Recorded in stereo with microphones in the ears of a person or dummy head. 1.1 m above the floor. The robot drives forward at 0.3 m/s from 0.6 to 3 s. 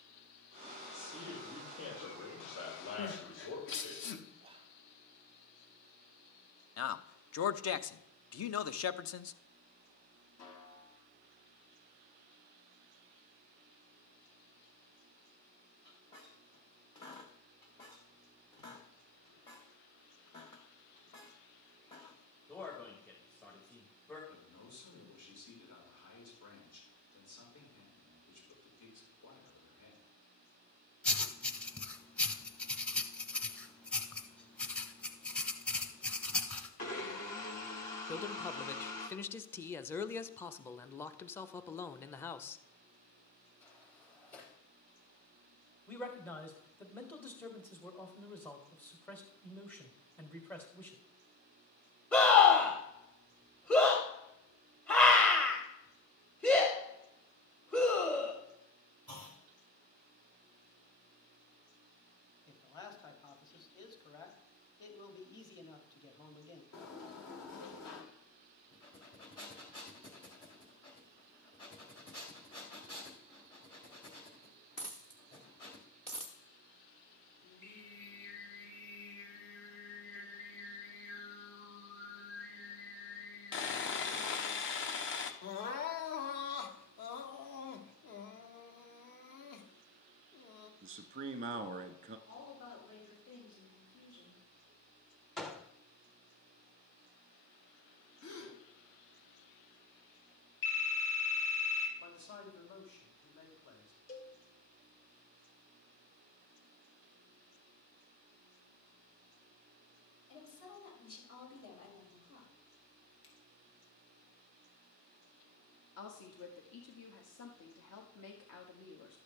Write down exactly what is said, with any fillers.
See if you can't arrange that last resort with it. Now, George Jackson, do you know the Shepherdsons? You are going to get started seeing Berkeley. No sooner was she seated on the highest branch than something happened which put the pig's bladder in her head. Fyodor Pavlovich finished his tea as early as possible and locked himself up alone in the house. We recognized that mental disturbances were often the result of suppressed emotion and repressed wishes. The supreme hour had come. All about later things and confusion. By the side of emotion, we made place. And it was settled that we should all be there by eleven o'clock. I'll see to it that each of you has something to help make out of the universe.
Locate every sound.
0.9 s a man speaking: 80° left, 5 m; by 4.0 s 85° left, 5 m
3.0 s crying: 65° left (ahead or behind), 1.1 m
4.4 s whispering: 30° right (ahead or behind), 0.7 m
6.8 s a man speaking: 75° left (ahead or behind), 0.7 m
10.4 s a snare drum: 75° left (ahead or behind), 6 m
15.8 s a squeak: 15° left (ahead or behind), 1.0 m
22.5 s a man speaking: 15° left (ahead or behind), 4.5 m
24.3 s a man speaking: 80° left, 4.5 m
31.0 s writing: 10° left (ahead or behind), 0.9 m
36.8 s a blender: 40° left (ahead or behind), 1.9 m
38.1 s a man speaking: 20° left (ahead or behind), 0.6 m
43.6 s a sliding door: 20° left (ahead or behind), 5.5 m
45.9 s a man speaking: 10° left (ahead or behind), 1.5 m
52.1 s a scream: 5° left (ahead or behind), 1.5 m
59.1 s a clunk: 20° left (ahead or behind), 1.9 m
62.5 s a man speaking: 30° left (ahead or behind), 2 m
66.7 s a sliding door: 45° left (ahead or behind), 2.0 m
68.7 s breathing: 15° left (ahead or behind), 1.6 m
74.8 s a dropped coin: 15° left (ahead or behind), 0.5 m
77.4 s singing: 65° left (ahead or behind), 6 m
83.5 s sawing: 55° left (ahead or behind), 1.2 m
85.4 s crying: 60° left (ahead or behind), 1.4 m
90.8 s a man speaking: 45° right (ahead or behind), 0.9 m
92.3 s a woman speaking: 85° left, 6.5 m
95.4 s a gunshot: centre (ahead or behind), 0.6 m
98.2 s a gasp: 80° left, 4 m
100.6 s a phone ringing: 75° left (ahead or behind), 3.5 m
102.0 s a man speaking: 50° left (ahead or behind), 3 m
104.1 s a cowbell: 60° left (ahead or behind), 2.5 m
110.3 s a woman speaking: 85° left, 6 m
113.2 s a finger snap: 40° left (ahead or behind), 3.5 m
116.0 s a woman speaking: 85° left, 1.5 m